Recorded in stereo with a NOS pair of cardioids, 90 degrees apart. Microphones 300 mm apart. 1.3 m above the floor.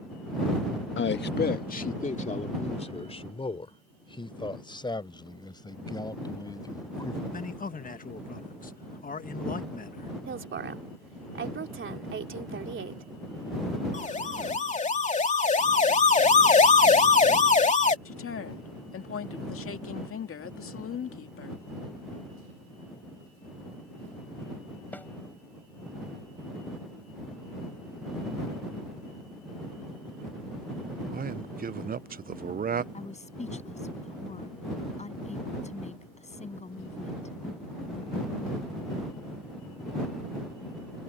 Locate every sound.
1.0 s a man speaking: 45° left; by 7.2 s 15° left
7.3 s a man speaking: 30° left
10.3 s a woman speaking: 45° right
13.9 s a siren: 25° left
18.1 s a woman speaking: 50° left
24.9 s a snare drum: 5° left
31.1 s a man speaking: 35° right
32.9 s a woman speaking: 25° left